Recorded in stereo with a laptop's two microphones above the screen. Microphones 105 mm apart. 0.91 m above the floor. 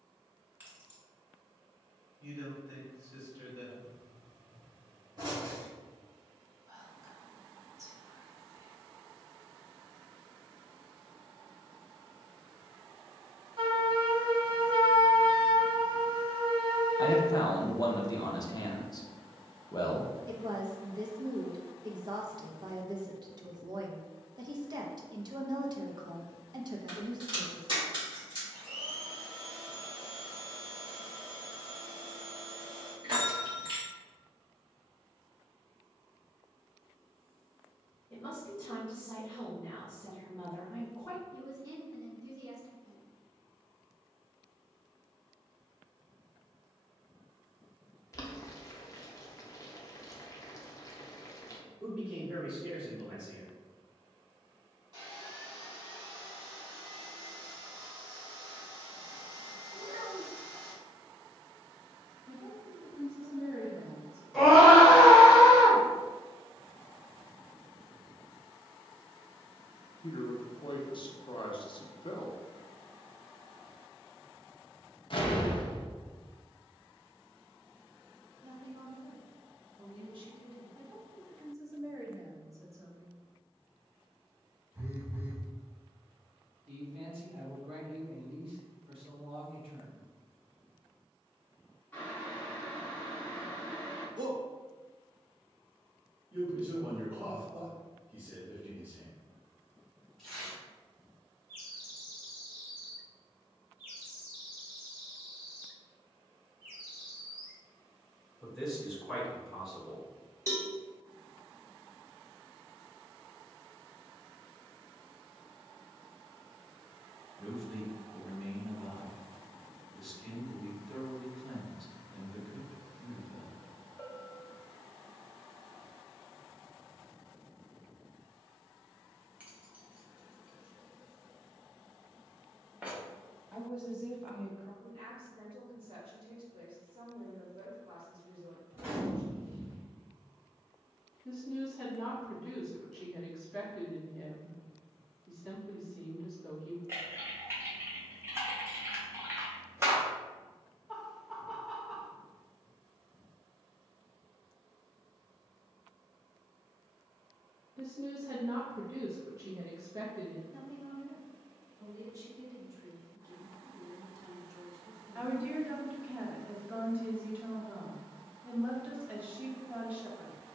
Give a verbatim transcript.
You don't think, sister, that Welcome to our I have found one of the honest hands. Well, It was in this mood, exhausted by a visit to his lawyer, that he stepped into a military club and took out a newspaper slip. It must be time to sight home now, said her mother. I am quite. It was in an enthusiastic mood. Food became very scarce in Valencia. Performing the Princess Mary band. Peter looked quite as surprised as he felt. Nothing on the lip. Only what she could do. I thought you were the Princess Mary man, said Sophie. Do you fancy I will grant you a lease for so long a term? Oh! You presume on your cloth, but, he said, lifting his hand. But this is quite impossible. No flea will remain alive. The skin will be thoroughly cleansed and the coop refilled. I was as if I had cried. When accidental conception takes place, some women of both classes resort to abortion. This news had not produced what she had expected in him. He simply seemed as though he This news had not produced what she had expected in Nothing on her lip. Only what she did in truth begin to fear in the time of George the Fourth. Our dear Doctor Cabot has gone to his eternal home, and left us as sheep without a shepherd.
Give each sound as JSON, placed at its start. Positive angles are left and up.
{"t": 0.6, "sound": "keys jangling", "side_deg": -20, "distance_m": 1.6}
{"t": 2.2, "sound": "a man speaking", "side_deg": -35, "distance_m": 1.7}
{"t": 3.8, "sound": "a pop", "side_deg": -40, "distance_m": 1.3}
{"t": 6.7, "sound": "whispering", "side_deg": -30, "distance_m": 0.8}
{"t": 13.6, "sound": "a flute", "side_deg": -50, "distance_m": 0.6}
{"t": 17.0, "sound": "a man speaking", "side_deg": 40, "distance_m": 0.5}
{"t": 20.3, "sound": "a woman speaking", "side_deg": -40, "distance_m": 0.7}
{"t": 26.9, "sound": "a crack", "side_deg": -50, "distance_m": 1.4}
{"t": 28.5, "sound": "a blender", "side_deg": -45, "distance_m": 1.8}
{"t": 33.0, "sound": "a bell", "side_deg": -45, "distance_m": 1.1}
{"t": 38.1, "sound": "a woman speaking", "side_deg": 20, "distance_m": 0.8}
{"t": 41.3, "sound": "a woman speaking", "side_deg": -35, "distance_m": 0.9}
{"t": 48.1, "sound": "boiling", "side_deg": 30, "distance_m": 0.5}
{"t": 51.8, "sound": "a man speaking", "side_deg": -10, "distance_m": 1.3}
{"t": 54.9, "sound": "sawing", "side_deg": -45, "distance_m": 1.5}
{"t": 59.7, "sound": "a child speaking", "side_deg": -70, "distance_m": 1.0}
{"t": 62.3, "sound": "a woman speaking", "side_deg": -20, "distance_m": 1.6}
{"t": 64.3, "sound": "a scream", "side_deg": 0, "distance_m": 1.7}
{"t": 70.0, "sound": "a man speaking", "side_deg": 50, "distance_m": 0.6}
{"t": 75.1, "sound": "an explosion", "side_deg": 55, "distance_m": 0.6}
{"t": 78.4, "sound": "a woman speaking", "side_deg": -50, "distance_m": 1.0}
{"t": 80.8, "sound": "a woman speaking", "side_deg": -30, "distance_m": 0.7}
{"t": 84.8, "sound": "a phone buzzing", "side_deg": -25, "distance_m": 0.8}
{"t": 86.7, "sound": "a man speaking", "side_deg": -60, "distance_m": 1.4}
{"t": 91.9, "sound": "boiling", "side_deg": 15, "distance_m": 0.8}
{"t": 94.2, "sound": "a shout", "side_deg": -45, "distance_m": 0.8}
{"t": 96.3, "sound": "a man speaking", "side_deg": -15, "distance_m": 1.2}
{"t": 100.2, "sound": "tearing paper", "side_deg": 0, "distance_m": 1.2}
{"t": 101.5, "sound": "a bird", "side_deg": -20, "distance_m": 1.2}
{"t": 108.4, "sound": "a man speaking", "side_deg": -5, "distance_m": 1.8}
{"t": 110.5, "sound": "a cowbell", "side_deg": -30, "distance_m": 0.8}
{"t": 117.4, "sound": "a man speaking", "side_deg": -5, "distance_m": 1.4}
{"t": 124.0, "sound": "a bell", "side_deg": 25, "distance_m": 0.6}
{"t": 129.4, "sound": "keys jangling", "side_deg": -15, "distance_m": 0.6}
{"t": 133.5, "sound": "a woman speaking", "side_deg": -10, "distance_m": 1.3}
{"t": 134.8, "sound": "a woman speaking", "side_deg": -50, "distance_m": 1.4}
{"t": 138.7, "sound": "a gunshot", "side_deg": -20, "distance_m": 1.7}
{"t": 141.2, "sound": "a woman speaking", "side_deg": 0, "distance_m": 1.4}
{"t": 146.9, "sound": "typing on a keyboard", "side_deg": -25, "distance_m": 0.6}
{"t": 150.9, "sound": "laughter", "side_deg": -5, "distance_m": 0.6}
{"t": 157.8, "sound": "a woman speaking", "side_deg": -30, "distance_m": 0.6}
{"t": 160.5, "sound": "a woman speaking", "side_deg": -30, "distance_m": 0.8}
{"t": 165.2, "sound": "a woman speaking", "side_deg": -15, "distance_m": 0.9}